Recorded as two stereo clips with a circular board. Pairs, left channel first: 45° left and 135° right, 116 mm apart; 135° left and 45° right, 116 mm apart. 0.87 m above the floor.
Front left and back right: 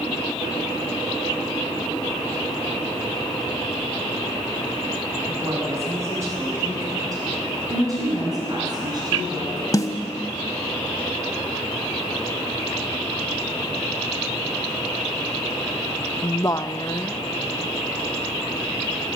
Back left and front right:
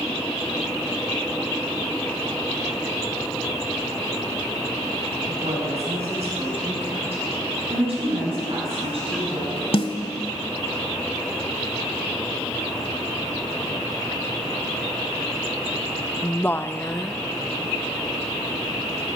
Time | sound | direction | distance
5.3 | a woman speaking | 70° right | 7.5 m
9.7 | a snare drum | 100° left | 1.5 m
16.2 | a woman speaking | 80° left | 0.6 m